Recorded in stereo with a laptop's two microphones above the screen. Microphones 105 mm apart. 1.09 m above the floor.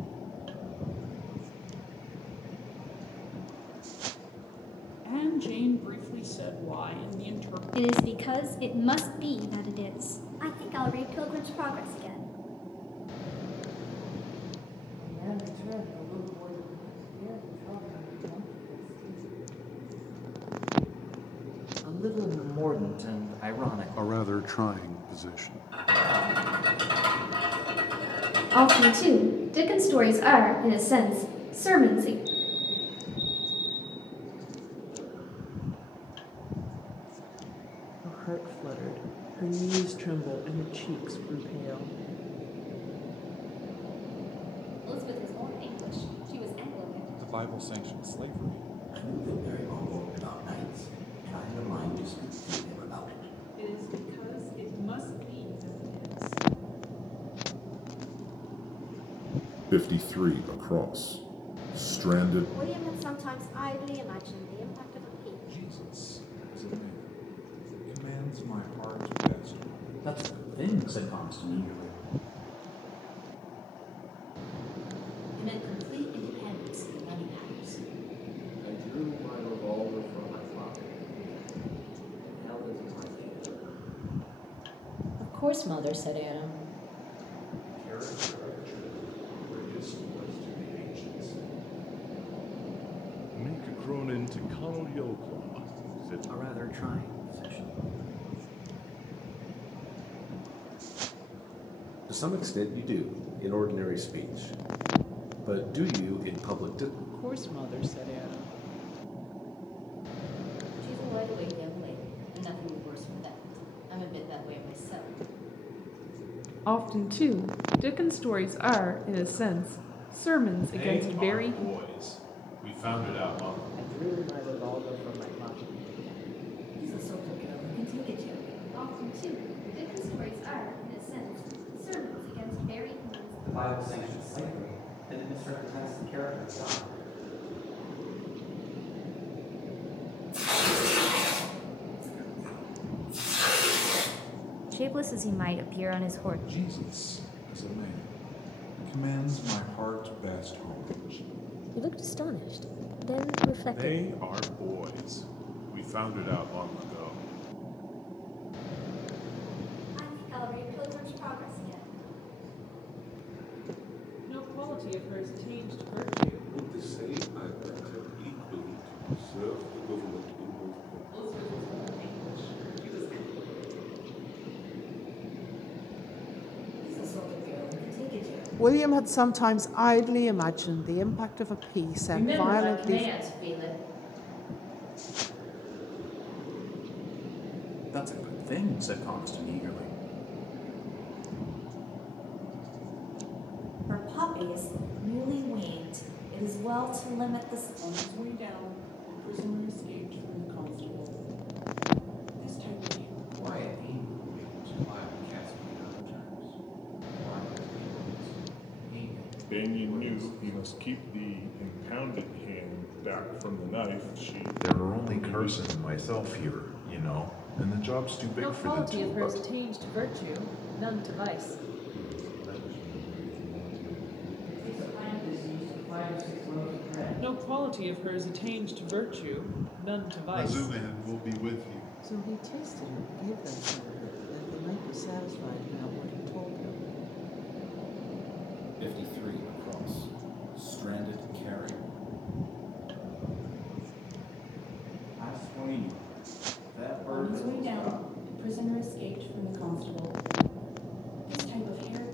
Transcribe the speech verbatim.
And Jane briefly said why in the interpretation. It is because it must be that it is. I think I'll read Pilgrim's Progress again. The man returned a little more than again and tried to a little mordant and ironic. A rather trying position. Often, too, Dickens' stories are, in a sense, sermons. Her heart fluttered, her knees trembled, and her cheeks grew pale. Elizabeth was born English. She was Anglican. The Bible sanctioned slavery. I've been very vocal about knights, and I have a mind to speak to them about it. It is because it must be that it is. fifty-three across. Stranded. William had sometimes idly imagined the impact of a peak. Jesus is a man. Commands my heart best. That's a good thing, said Constantine. He meant complete independence in many matters. I drew my revolver from my pocket and held it to my finger. Of course, Mother, said Adam. Character. Mika Cronin to Conal Yoclaw, said a rather trying session. To some extent you do, in ordinary speech. But do you in public discourse? Of course, Mother, said Anna. She's a wide-awake young lady, and nothing would be worse for that. I'm a bit that way myself. Often, too, Dickens' stories are, in a sense, sermons against hey, very... boys. We found it out, Mom. I drew my revolver from my pocket. He's a sort of girl who can take a joke. Often, too, Dickens' stories are, in a sense, sermons against very humans. The Bible sanctions slavery, and it misrepresents the character of God. Shapeless as he might appear on his horse. Jesus, as a man, commands my heart's best homage. He looked astonished, then reflected. They are boys. We found it out long ago. I think I'll read Pilgrim's Progress again. No quality of hers attained to virtue. Would the same either attempt equally to preserve the government in both countries? Elizabeth was born English. She was He's a sort of girl who can take a joke. William had sometimes idly imagined the impact of a piece and Remember violently... Remember that feeling. That's a good thing, said Constantine eagerly. For puppies, newly weaned, it is well to limit the... On his way down, the prisoner escaped from the constable. This time of year, quiet aim will be able to lie on cats in other terms. Banyan knew he must keep the impounded hand back from the knife sheath. There are only Carson and myself here, you know, and the job's too big no for the two of us. No quality of hers attained to virtue, none to vice. No quality of hers attained to virtue, none to vice. Azuman will be with you. So he tasted and gave them some of it, that they might be satisfied about what he told them. fifty-three across. Stranded carry. I swear you. That bird. On his way down, the prisoner escaped from the constable. This type of hair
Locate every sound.
5.0 s a woman speaking: 80° left, 1.6 m
7.8 s a woman speaking: 60° left (ahead or behind), 1.2 m
10.4 s a woman speaking: 15° right (ahead or behind), 2.5 m
15.0 s a woman speaking: 30° right (ahead or behind), 1.6 m
21.8 s a man speaking: 20° right (ahead or behind), 1.8 m
24.0 s a man speaking: 35° left (ahead or behind), 0.5 m
25.7 s a rattle: 50° right (ahead or behind), 3 m
28.5 s a woman speaking: 20° right (ahead or behind), 2 m
32.2 s a fire alarm: 20° right (ahead or behind), 5.5 m
38.0 s a woman speaking: 5° left (ahead or behind), 0.7 m
44.9 s a woman speaking: 65° right (ahead or behind), 2 m
47.2 s a man speaking: 60° right (ahead or behind), 0.5 m
48.9 s a man speaking: 25° right (ahead or behind), 7 m
53.6 s a woman speaking: 70° left (ahead or behind), 3.5 m
59.7 s a man speaking: 35° right (ahead or behind), 0.6 m
62.5 s a woman speaking: 10° left (ahead or behind), 2.5 m
65.5 s a man speaking: 60° left (ahead or behind), 1.7 m
70.0 s a man speaking: 45° left (ahead or behind), 1.0 m
75.4 s a woman speaking: 80° right, 3.5 m
78.6 s a man speaking: 45° left (ahead or behind), 3 m
85.2 s a woman speaking: 65° right (ahead or behind), 1.3 m
87.6 s a man speaking: 10° right (ahead or behind), 7 m
93.3 s a man speaking: 5° left (ahead or behind), 0.7 m
96.3 s a man speaking: 20° right (ahead or behind), 1.2 m
102.1 s a man speaking: 35° right (ahead or behind), 1.0 m
107.0 s a woman speaking: 5° right (ahead or behind), 0.5 m
110.8 s a woman speaking: 75° right (ahead or behind), 3.5 m
116.7 s a woman speaking: 15° left (ahead or behind), 0.7 m
120.7 s a man speaking: 10° left (ahead or behind), 3 m
123.8 s a man speaking: 25° right (ahead or behind), 0.8 m
126.8 s a man speaking: 15° right (ahead or behind), 6.5 m
128.7 s a woman speaking: 10° right (ahead or behind), 6 m
133.4 s a man speaking: 20° right (ahead or behind), 7.5 m
140.3 s tearing paper: 10° right (ahead or behind), 3.5 m
144.7 s a woman speaking: 20° right (ahead or behind), 0.7 m
146.5 s a man speaking: 60° left (ahead or behind), 1.6 m
151.8 s a woman speaking: 35° left (ahead or behind), 0.5 m
153.7 s a man speaking: 30° right (ahead or behind), 0.8 m
159.9 s a woman speaking: 20° right (ahead or behind), 5.5 m
164.3 s a woman speaking: 70° left (ahead or behind), 1.8 m
166.5 s a man speaking: 5° right (ahead or behind), 2.5 m
171.1 s a woman speaking: 25° right (ahead or behind), 6 m
176.8 s a man speaking: 35° right (ahead or behind), 7.5 m
178.6 s a woman speaking: 30° left (ahead or behind), 0.5 m
182.1 s a woman speaking: 35° right (ahead or behind), 5.5 m
187.9 s a man speaking: 25° left (ahead or behind), 1.8 m
193.9 s a woman speaking: 50° right (ahead or behind), 1.8 m
197.8 s a woman speaking: 70° right (ahead or behind), 2.5 m
203.2 s a man speaking: 30° right (ahead or behind), 8 m
209.5 s a man speaking: 75° left (ahead or behind), 1.4 m
214.6 s a man speaking: 15° left (ahead or behind), 2.5 m
218.4 s a woman speaking: 35° right (ahead or behind), 1.8 m
221.9 s a man speaking: 30° left (ahead or behind), 4 m
224.4 s a man speaking: 35° right (ahead or behind), 8 m
227.2 s a woman speaking: 75° right (ahead or behind), 1.0 m
230.3 s a man speaking: 5° left (ahead or behind), 1.7 m
232.0 s a woman speaking: 35° left (ahead or behind), 1.6 m
238.8 s a man speaking: 55° right (ahead or behind), 2 m
245.2 s a man speaking: 40° right (ahead or behind), 7 m
247.1 s a woman speaking: 65° right (ahead or behind), 5 m